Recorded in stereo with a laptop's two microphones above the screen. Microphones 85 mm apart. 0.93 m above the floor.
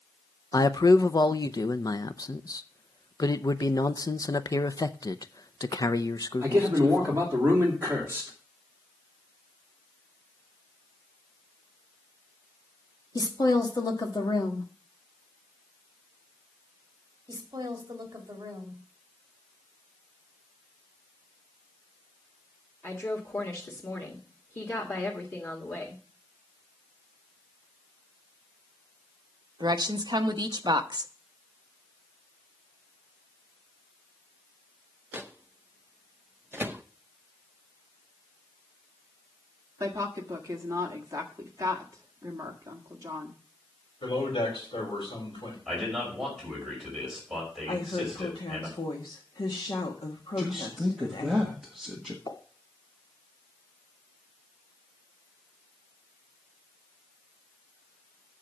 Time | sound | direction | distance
0.5 | a man speaking | 40° left (ahead or behind) | 0.6 m
6.4 | a man speaking | 25° right (ahead or behind) | 2.5 m
13.2 | a woman speaking | 45° left (ahead or behind) | 1.4 m
17.3 | a woman speaking | 40° right (ahead or behind) | 2.5 m
22.8 | a woman speaking | 30° left (ahead or behind) | 2 m
29.6 | a woman speaking | 50° right (ahead or behind) | 0.8 m
35.1 | a microwave | 25° right (ahead or behind) | 0.5 m
39.8 | a woman speaking | 35° right (ahead or behind) | 1.5 m
44.0 | a man speaking | 70° left (ahead or behind) | 5 m
45.7 | a man speaking | 5° right (ahead or behind) | 5 m
47.7 | a woman speaking | 70° left (ahead or behind) | 1.6 m
50.4 | a man speaking | 5° right (ahead or behind) | 1.3 m
52.3 | a pop | 45° left (ahead or behind) | 1.1 m